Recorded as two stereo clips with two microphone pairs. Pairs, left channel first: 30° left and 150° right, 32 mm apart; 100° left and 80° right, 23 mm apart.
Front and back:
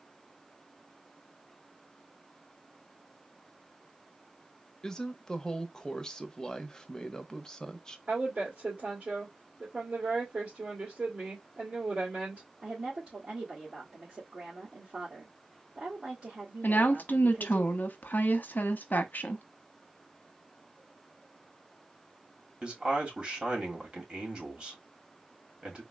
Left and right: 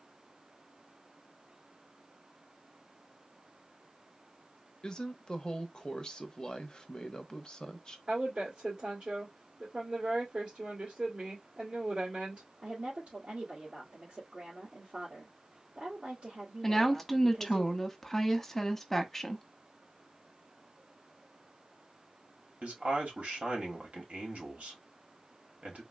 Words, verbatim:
Isn't the whole course of life made up of such? I would bet, said Sancho, that from the very first you understood me, and knew what I meant. I have never told anybody about them except Grandma and Father, but I would like to have you announced in a tone of pious satisfaction. His eyes were shining like an angel's, and to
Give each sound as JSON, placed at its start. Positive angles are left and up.
{"t": 4.8, "sound": "a woman speaking", "azimuth_deg": 85, "distance_m": 0.7}
{"t": 8.1, "sound": "a woman speaking", "azimuth_deg": -110, "distance_m": 2.0}
{"t": 12.6, "sound": "a woman speaking", "azimuth_deg": -115, "distance_m": 1.8}
{"t": 16.6, "sound": "a woman speaking", "azimuth_deg": 20, "distance_m": 0.7}
{"t": 22.6, "sound": "a man speaking", "azimuth_deg": -95, "distance_m": 1.9}